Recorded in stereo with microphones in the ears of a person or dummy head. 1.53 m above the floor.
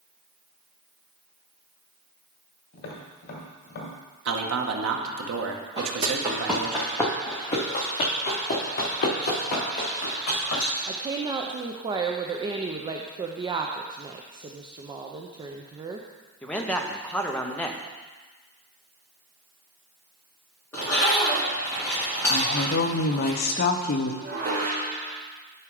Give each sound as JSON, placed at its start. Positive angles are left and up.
{"t": 2.7, "sound": "tapping", "side_deg": 45, "distance_m": 1.6}
{"t": 4.2, "sound": "a man speaking", "side_deg": -90, "distance_m": 1.4}
{"t": 5.8, "sound": "footsteps", "side_deg": -20, "distance_m": 2.5}
{"t": 10.9, "sound": "a woman speaking", "side_deg": -20, "distance_m": 0.6}
{"t": 16.4, "sound": "a man speaking", "side_deg": 5, "distance_m": 0.9}
{"t": 20.7, "sound": "a zipper", "side_deg": 10, "distance_m": 3.5}
{"t": 22.3, "sound": "a woman speaking", "side_deg": 45, "distance_m": 0.7}
{"t": 24.2, "sound": "dishes clattering", "side_deg": -45, "distance_m": 1.6}